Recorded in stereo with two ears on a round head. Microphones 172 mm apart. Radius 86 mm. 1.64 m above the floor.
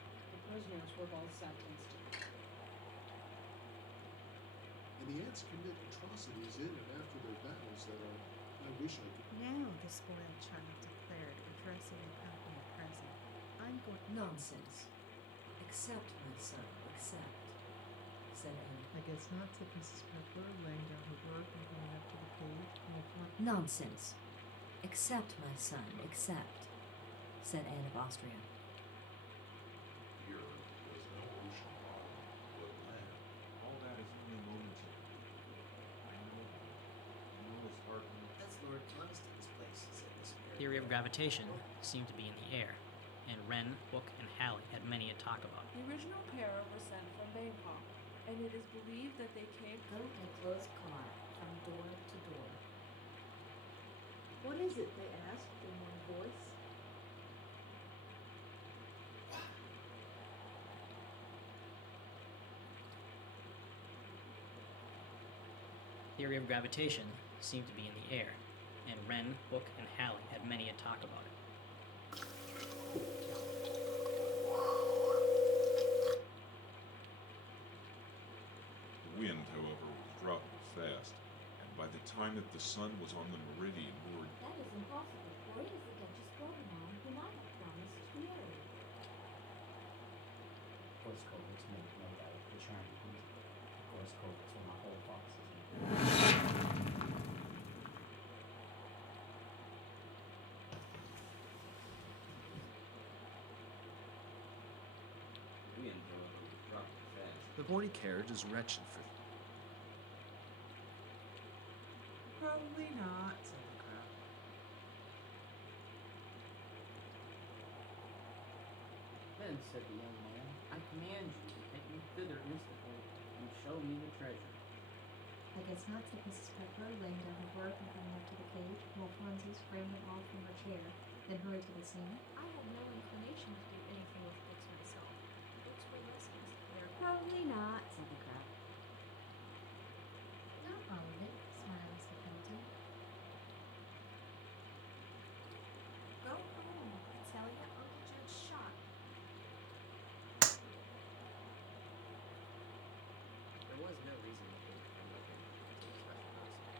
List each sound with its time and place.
0.3 s a woman speaking: 35° left (ahead or behind), 3 m
2.1 s cutlery clinking: 70° left (ahead or behind), 3.5 m
5.0 s a man speaking: 30° left (ahead or behind), 2 m
9.3 s a woman speaking: 70° left (ahead or behind), 0.8 m
14.1 s a woman speaking: 45° left (ahead or behind), 2 m
18.9 s a woman speaking: 65° left (ahead or behind), 0.6 m
23.4 s a woman speaking: 40° left (ahead or behind), 1.1 m
30.2 s a man speaking: 40° left (ahead or behind), 4.5 m
33.6 s a man speaking: 55° left (ahead or behind), 1.6 m
38.4 s a man speaking: 75° left (ahead or behind), 3 m
40.6 s a man speaking: 80° left, 0.5 m
45.7 s a woman speaking: 40° left (ahead or behind), 1.2 m
49.9 s a woman speaking: 20° left (ahead or behind), 3.5 m
54.4 s a woman speaking: 30° left (ahead or behind), 1.2 m
59.3 s whispering: 45° left (ahead or behind), 3.5 m
66.2 s a man speaking: 45° left (ahead or behind), 1.0 m
72.1 s chewing: centre (ahead or behind), 1.2 m
79.0 s a man speaking: 65° left (ahead or behind), 1.3 m
84.4 s a woman speaking: 25° left (ahead or behind), 2.5 m
91.0 s a man speaking: 25° left (ahead or behind), 4 m
95.7 s a whoosh: 30° left (ahead or behind), 0.7 m
100.7 s footsteps: 40° left (ahead or behind), 2.5 m
105.7 s a man speaking: 60° left (ahead or behind), 2.5 m
107.6 s a man speaking: 75° right (ahead or behind), 0.6 m
112.4 s a woman speaking: 60° right (ahead or behind), 1.3 m
119.4 s a man speaking: 10° left (ahead or behind), 1.3 m
125.5 s a woman speaking: 75° left (ahead or behind), 5.5 m
132.4 s a woman speaking: 85° left, 1.7 m
137.0 s a woman speaking: 70° left (ahead or behind), 0.7 m
140.5 s a woman speaking: 75° left (ahead or behind), 6.5 m
146.2 s a woman speaking: 65° left (ahead or behind), 2.5 m
150.4 s a clap: 70° right (ahead or behind), 0.6 m
153.7 s a man speaking: 75° left (ahead or behind), 1.3 m